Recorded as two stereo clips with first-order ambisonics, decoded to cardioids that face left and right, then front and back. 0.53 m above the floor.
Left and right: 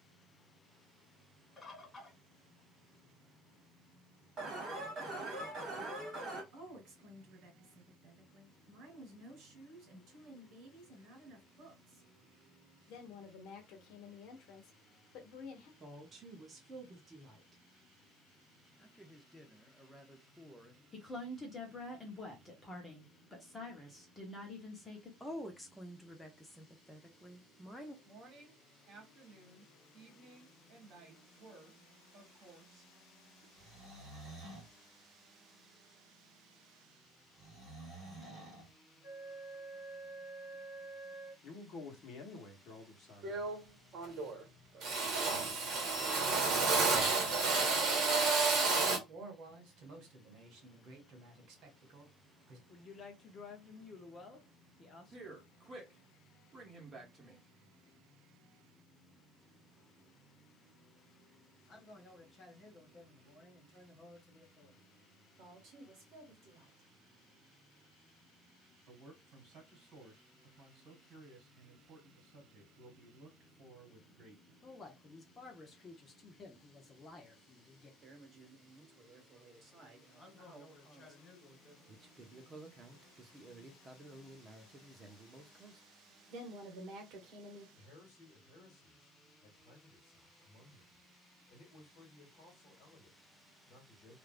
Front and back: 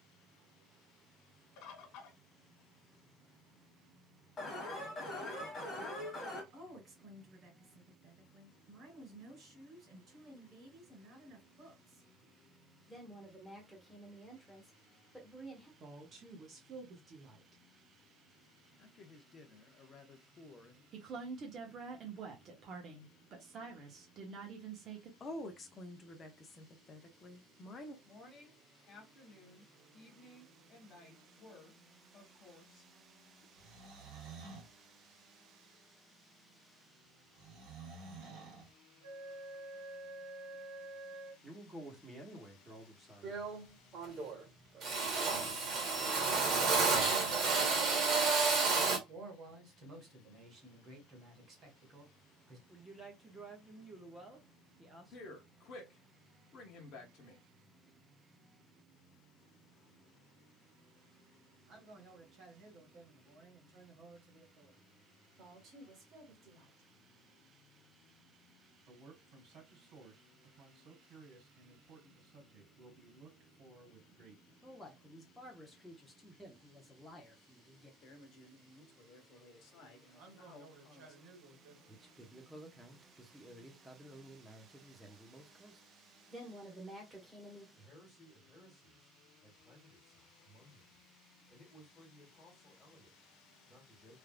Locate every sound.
1.6 s a bird: 15° left, 0.8 m
4.4 s an alarm: 55° right, 1.5 m
6.5 s a woman speaking: 125° right, 2 m
12.9 s a woman speaking: 85° left, 1.2 m
15.8 s a woman speaking: 150° right, 0.8 m
18.8 s a man speaking: straight ahead, 0.7 m
20.9 s a woman speaking: 155° left, 0.9 m
25.2 s a woman speaking: straight ahead, 0.6 m
28.1 s a woman speaking: 45° right, 1.3 m
33.6 s snoring: 170° left, 2.5 m
39.0 s a flute: 175° left, 2.0 m
41.4 s a man speaking: 95° left, 1.1 m
43.2 s a drill: 130° right, 1.6 m
49.1 s a man speaking: 120° right, 1.7 m
52.7 s a woman speaking: 110° left, 0.7 m
55.1 s a man speaking: 30° right, 0.9 m
61.7 s a man speaking: 145° left, 1.5 m
65.4 s a woman speaking: 125° right, 1.7 m
68.9 s a man speaking: 130° right, 2 m
74.6 s a man speaking: 80° left, 0.6 m
78.0 s a man speaking: 30° right, 1.2 m
80.2 s a man speaking: 160° left, 1.6 m
81.9 s a man speaking: 110° right, 0.7 m
86.3 s a woman speaking: 100° right, 1.2 m
87.8 s a man speaking: 70° left, 1.7 m